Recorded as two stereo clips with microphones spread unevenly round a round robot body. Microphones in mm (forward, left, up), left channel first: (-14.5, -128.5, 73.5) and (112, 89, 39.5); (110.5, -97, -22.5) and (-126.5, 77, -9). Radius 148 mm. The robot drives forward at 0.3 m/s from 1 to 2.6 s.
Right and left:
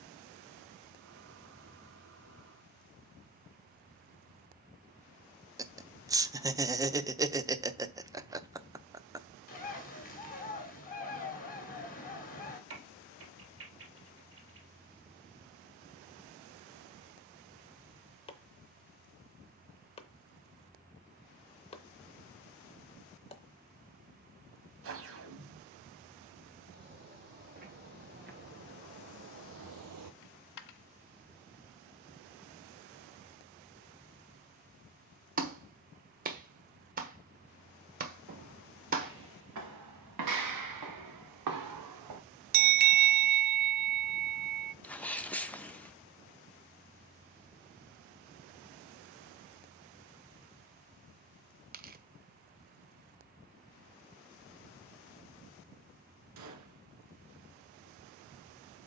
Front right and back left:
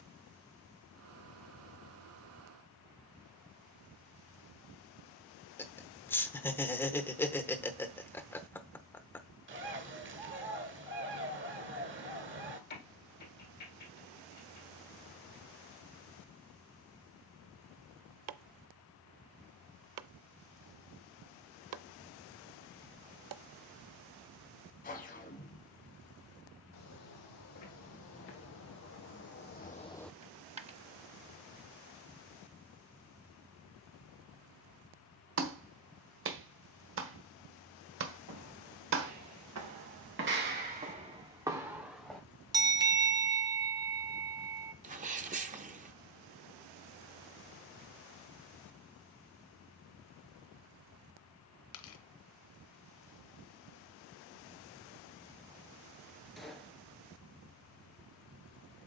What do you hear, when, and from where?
5.6 s laughter: 30° left, 0.7 m
9.5 s a bird: 175° right, 1.6 m
12.7 s a crack: 25° left, 2.5 m
18.3 s chopping: 170° left, 0.6 m
24.8 s a whoosh: 25° left, 1.4 m
26.7 s footsteps: 5° left, 4 m; by 30.1 s 60° left, 0.6 m
30.2 s a dropped coin: 145° right, 0.7 m
35.4 s a clap: 100° left, 1.2 m
38.3 s footsteps: 120° left, 3 m; by 42.2 s 50° left, 2.5 m
42.5 s a bell: 70° left, 0.5 m
44.8 s a sneeze: 145° left, 0.7 m
51.7 s tearing paper: 5° left, 0.8 m
56.4 s a gunshot: 55° left, 1.6 m